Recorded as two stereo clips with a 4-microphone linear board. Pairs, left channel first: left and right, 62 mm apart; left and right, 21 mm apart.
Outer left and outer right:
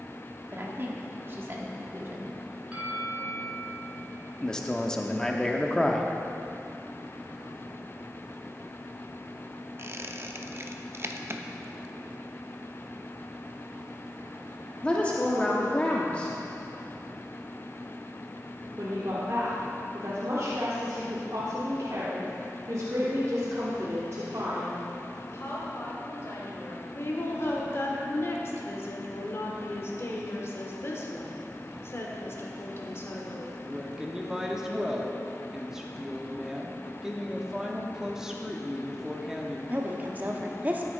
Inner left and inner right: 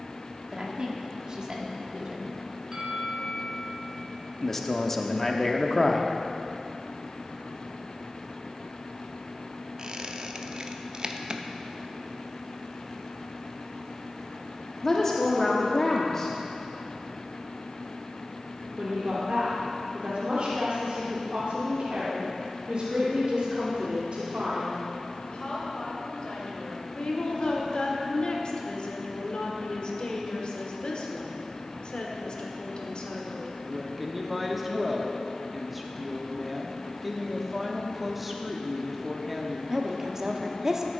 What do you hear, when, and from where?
0.5 s a woman speaking: 40° right (ahead or behind), 1.4 m
2.7 s a bell: 20° right (ahead or behind), 2.5 m
4.4 s a man speaking: 10° left (ahead or behind), 0.8 m
9.8 s a squeak: 40° right (ahead or behind), 0.6 m
14.8 s a woman speaking: 20° left (ahead or behind), 0.9 m
18.8 s a woman speaking: 55° right (ahead or behind), 1.6 m
25.3 s a woman speaking: 50° left (ahead or behind), 2.5 m
26.9 s a woman speaking: 45° left (ahead or behind), 1.4 m
33.7 s a woman speaking: 10° right (ahead or behind), 1.0 m
39.7 s a woman speaking: 25° right (ahead or behind), 0.9 m